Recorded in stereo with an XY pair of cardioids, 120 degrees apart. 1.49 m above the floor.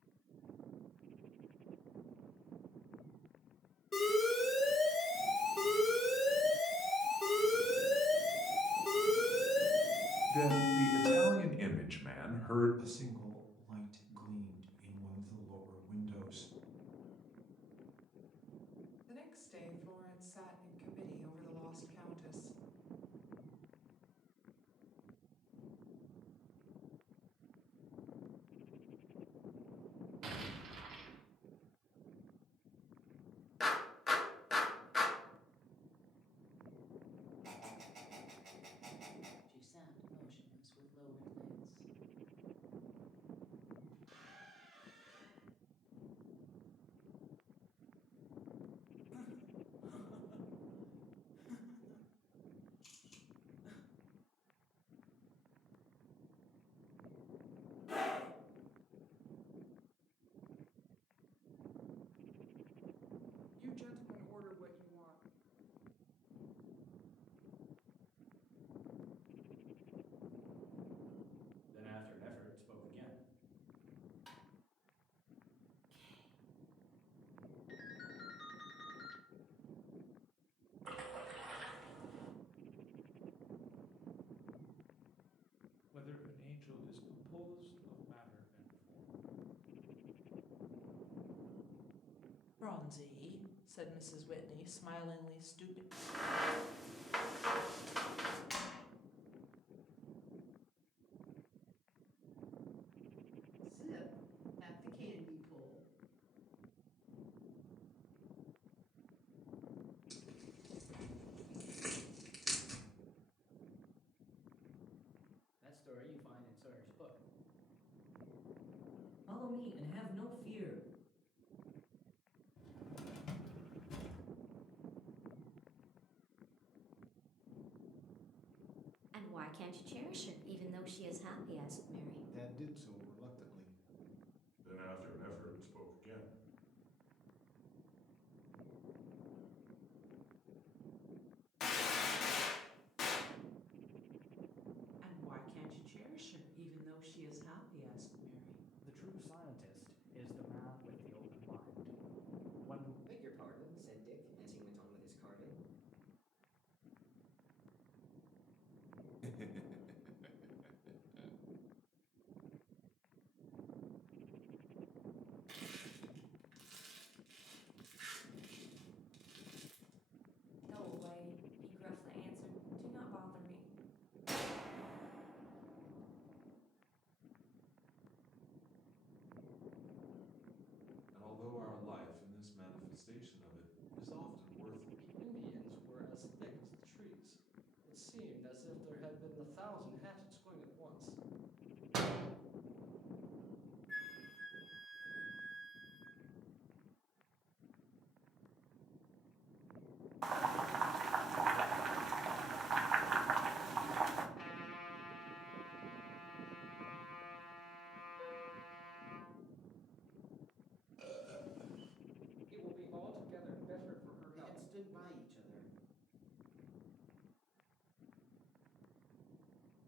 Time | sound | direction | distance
3.9 | an alarm | 20° left | 1.0 m
10.3 | a man speaking | straight ahead | 0.8 m
12.8 | a man speaking | 55° right | 1.8 m
19.1 | a woman speaking | 25° left | 1.5 m
30.2 | an explosion | 65° right | 0.7 m
33.6 | a clap | 25° left | 0.8 m
37.4 | a squeak | 50° right | 1.7 m
39.5 | a woman speaking | 25° left | 1.1 m
43.9 | a squeak | 45° right | 1.2 m
49.1 | laughter | 40° left | 0.8 m
52.8 | a camera shutter | 25° left | 1.3 m
57.9 | a scream | 25° left | 1.1 m
63.6 | a woman speaking | 55° right | 0.5 m
71.7 | a man speaking | 65° right | 1.1 m
74.3 | tapping | 5° right | 1.1 m
75.9 | whispering | 50° right | 1.8 m
77.7 | a ringtone | 40° left | 1.1 m
80.8 | a splash | 55° right | 1.5 m
85.9 | a man speaking | 50° left | 0.8 m
92.6 | a woman speaking | 60° left | 0.6 m
95.9 | a crack | 5° right | 0.8 m
98.5 | a clap | 10° left | 0.7 m
103.6 | a woman speaking | 45° right | 1.5 m
110.1 | tearing paper | 5° right | 1.2 m
115.6 | a man speaking | 10° left | 1.0 m
119.3 | a man speaking | 50° left | 1.2 m
122.6 | a cupboard door | 55° left | 0.8 m
129.1 | a woman speaking | 60° right | 0.6 m
132.3 | a man speaking | 5° left | 0.8 m
134.6 | a man speaking | 60° right | 1.7 m
141.6 | a gunshot | 60° left | 0.6 m
145.0 | a woman speaking | 55° right | 0.6 m
148.8 | a man speaking | straight ahead | 0.5 m
153.1 | a man speaking | 55° right | 1.4 m
159.2 | laughter | 5° right | 0.6 m
165.5 | crushing | 65° right | 0.8 m
170.7 | a woman speaking | 5° left | 1.3 m
174.3 | a gunshot | 15° right | 0.5 m
181.1 | a man speaking | 5° left | 0.8 m
185.0 | a man speaking | 50° right | 0.9 m
191.9 | a door slam | 65° right | 0.7 m
193.9 | a flute | straight ahead | 0.6 m
200.2 | boiling | 45° right | 0.5 m
204.4 | a trumpet | 20° left | 1.4 m
208.2 | a piano | 45° left | 0.7 m
211.0 | a bird | 55° right | 1.7 m
212.5 | a woman speaking | 45° right | 1.2 m
214.3 | a man speaking | 45° right | 1.5 m